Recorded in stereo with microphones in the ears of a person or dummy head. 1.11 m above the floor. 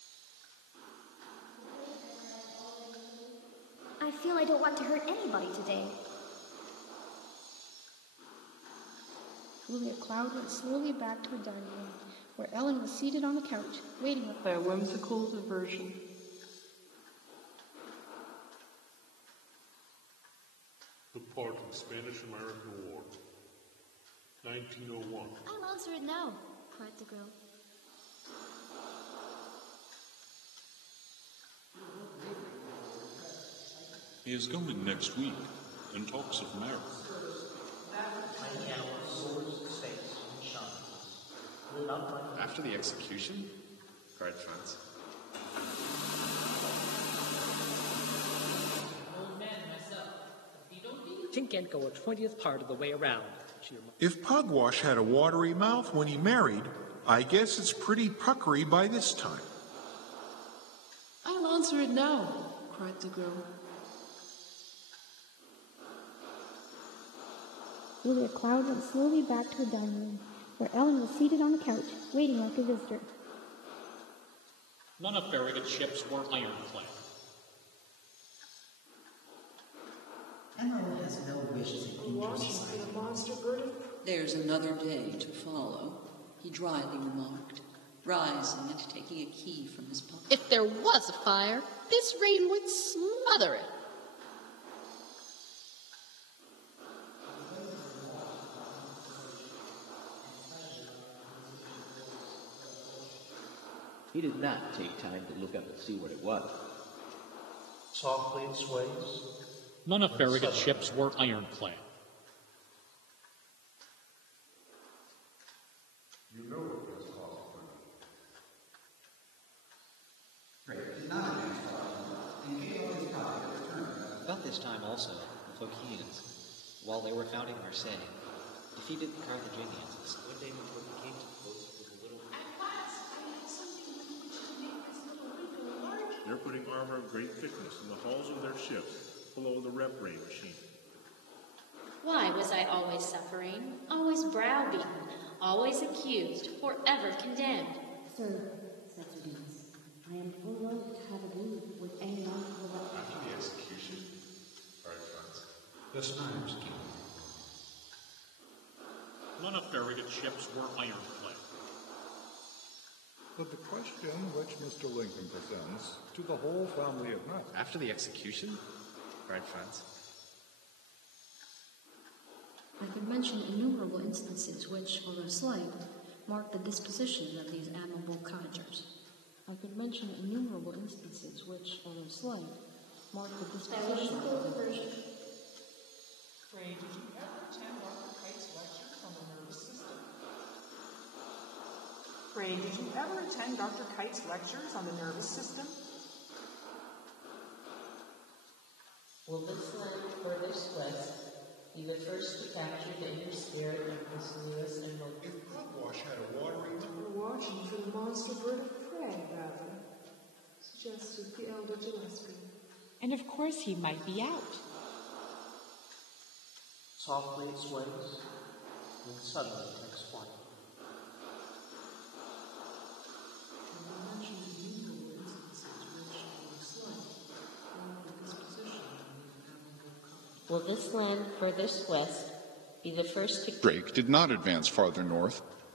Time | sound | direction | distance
1.6 | a woman speaking | 60° right (ahead or behind) | 7.5 m
4.0 | a woman speaking | 55° left (ahead or behind) | 1.8 m
9.7 | a woman speaking | 30° right (ahead or behind) | 1.6 m
14.4 | a woman speaking | 5° right (ahead or behind) | 1.7 m
21.1 | a man speaking | 20° right (ahead or behind) | 2.5 m
25.5 | a woman speaking | 60° right (ahead or behind) | 1.4 m
31.7 | a man speaking | 20° right (ahead or behind) | 9.5 m
34.2 | a man speaking | 40° right (ahead or behind) | 1.6 m
36.9 | a woman speaking | 55° right (ahead or behind) | 8 m
38.2 | a man speaking | 15° left (ahead or behind) | 7 m
42.4 | a man speaking | 70° right (ahead or behind) | 2 m
45.3 | a hair dryer | 75° left (ahead or behind) | 2 m
48.9 | a woman speaking | 50° left (ahead or behind) | 4.5 m
51.3 | a man speaking | 55° left (ahead or behind) | 0.9 m
54.0 | a man speaking | 65° right (ahead or behind) | 0.8 m
61.2 | a woman speaking | 80° right | 1.5 m
68.0 | a woman speaking | 35° left (ahead or behind) | 0.5 m
75.0 | a man speaking | 40° right (ahead or behind) | 2 m
80.5 | a man speaking | 75° left (ahead or behind) | 6.5 m
82.0 | a woman speaking | 10° left (ahead or behind) | 4 m
84.0 | a woman speaking | 50° right (ahead or behind) | 2.5 m
90.3 | a woman speaking | 25° right (ahead or behind) | 0.6 m
97.3 | a man speaking | 55° right (ahead or behind) | 7 m
104.1 | a man speaking | 40° right (ahead or behind) | 1.3 m
107.9 | a man speaking | 10° left (ahead or behind) | 5 m
109.9 | a man speaking | 35° right (ahead or behind) | 0.6 m
116.3 | a man speaking | 20° right (ahead or behind) | 4 m
120.7 | a man speaking | 60° right (ahead or behind) | 6 m
124.2 | a man speaking | 35° right (ahead or behind) | 1.9 m
130.2 | a man speaking | 50° right (ahead or behind) | 3.5 m
132.3 | a man speaking | 75° left (ahead or behind) | 5.5 m
136.2 | a man speaking | 85° left | 1.3 m
142.0 | a woman speaking | 55° right (ahead or behind) | 2.5 m
148.1 | a woman speaking | 35° right (ahead or behind) | 2 m
152.9 | a man speaking | 45° right (ahead or behind) | 7.5 m
155.9 | a man speaking | 75° right (ahead or behind) | 5 m
159.4 | a man speaking | 80° right | 1.9 m
163.4 | a man speaking | 50° left (ahead or behind) | 1.2 m
167.5 | a man speaking | 60° right (ahead or behind) | 1.0 m
172.8 | a woman speaking | 75° right (ahead or behind) | 2.5 m
179.5 | a woman speaking | 30° left (ahead or behind) | 1.6 m
183.7 | a woman speaking | 40° right (ahead or behind) | 4.5 m
186.5 | a woman speaking | 30° right (ahead or behind) | 4 m
192.3 | a woman speaking | 15° left (ahead or behind) | 3 m
199.3 | a woman speaking | 25° left (ahead or behind) | 5.5 m
205.2 | a man speaking | 65° right (ahead or behind) | 4.5 m
207.0 | a woman speaking | 20° right (ahead or behind) | 3 m
213.0 | a woman speaking | 35° left (ahead or behind) | 0.9 m
217.0 | a man speaking | 25° left (ahead or behind) | 3 m
223.7 | a woman speaking | 65° right (ahead or behind) | 5 m
230.5 | a woman speaking | 30° left (ahead or behind) | 1.6 m
233.6 | a man speaking | 50° right (ahead or behind) | 0.5 m